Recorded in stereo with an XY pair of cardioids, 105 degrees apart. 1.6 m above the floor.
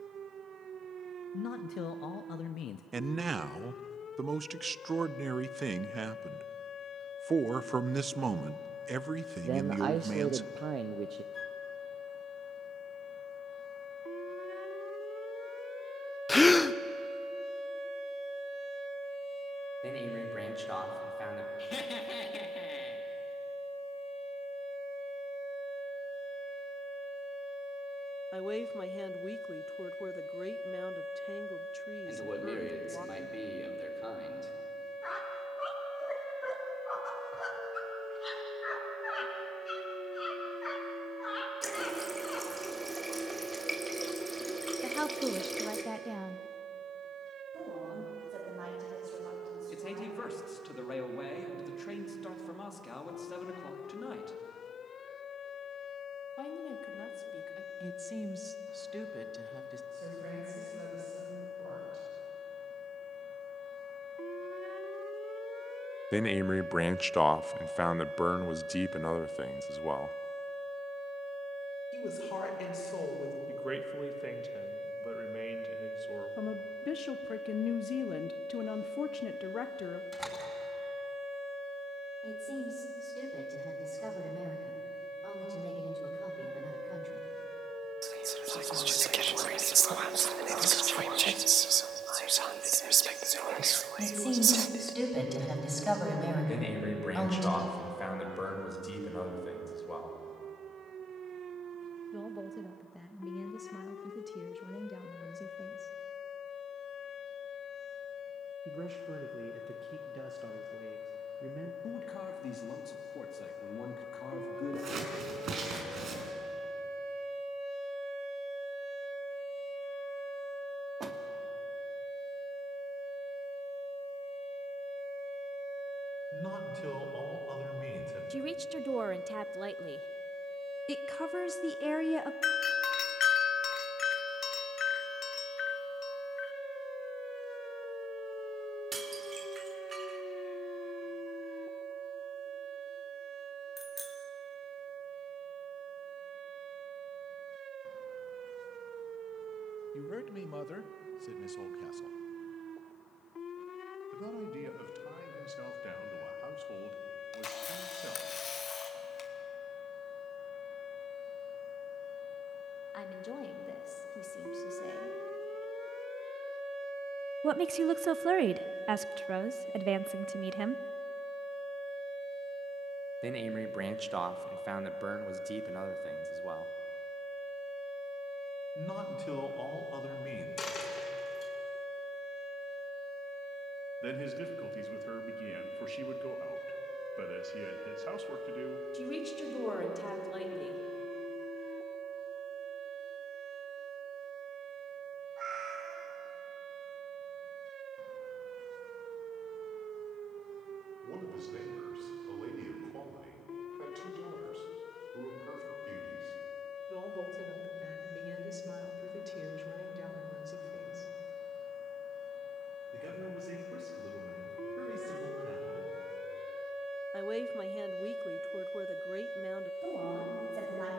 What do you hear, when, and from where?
1.3 s a man speaking: 70° left, 0.9 m
2.9 s a man speaking: 35° right, 0.7 m
9.4 s a man speaking: 55° right, 0.7 m
11.3 s a flute: 40° left, 4.5 m
16.3 s a gasp: 20° left, 0.7 m
19.8 s a man speaking: 5° right, 4.5 m
21.6 s laughter: 40° left, 3.5 m
28.3 s a woman speaking: 10° left, 0.7 m
32.1 s a man speaking: 5° left, 4.5 m
35.0 s a squeak: 20° left, 5.5 m
41.6 s a running tap: 10° right, 2.5 m
44.8 s a woman speaking: 5° right, 1.2 m
47.5 s a woman speaking: 65° right, 6.5 m
49.7 s a man speaking: 30° left, 4 m
56.4 s a woman speaking: 55° left, 3 m
57.8 s a woman speaking: 10° right, 1.9 m
59.9 s a woman speaking: 70° right, 8 m
66.1 s a man speaking: 5° left, 0.5 m
71.9 s a woman speaking: 65° left, 5.5 m
73.5 s a man speaking: 20° right, 2.5 m
76.4 s a woman speaking: 60° left, 0.9 m
80.1 s a door slam: 5° right, 9 m
82.2 s a woman speaking: 20° right, 5.5 m
88.0 s whispering: 60° right, 0.8 m
94.0 s a woman speaking: straight ahead, 9 m
96.5 s a man speaking: 25° left, 6 m
102.1 s a woman speaking: 5° left, 1.5 m
108.7 s a man speaking: 30° right, 1.8 m
111.8 s a man speaking: 55° left, 2.5 m
114.7 s scissors: 60° right, 5 m
121.0 s a door slam: 35° right, 2.5 m
126.3 s a man speaking: 10° right, 5 m
128.3 s a woman speaking: 30° right, 0.8 m
130.9 s a woman speaking: 5° left, 0.8 m
132.4 s a doorbell: 55° left, 0.8 m
138.9 s dishes clattering: 35° right, 3 m
143.8 s a bicycle bell: 5° right, 3.5 m
149.9 s a man speaking: 35° left, 1.1 m
154.1 s a man speaking: 70° right, 2.5 m
157.3 s a camera shutter: 50° left, 2.5 m
162.9 s a woman speaking: 50° left, 2.5 m
167.4 s a woman speaking: 50° right, 0.5 m
173.2 s a man speaking: 35° right, 1.4 m
178.8 s a man speaking: 30° left, 3.5 m
180.6 s a dropped coin: 50° left, 5.5 m
184.0 s a man speaking: 50° right, 2.5 m
188.9 s a woman speaking: 20° left, 5 m
195.4 s a cat meowing: 60° right, 3 m
201.0 s a man speaking: 60° right, 6 m
206.9 s a woman speaking: 5° right, 5.5 m
212.9 s a man speaking: 65° right, 6 m
217.1 s a woman speaking: straight ahead, 0.9 m
219.8 s a woman speaking: 60° right, 7 m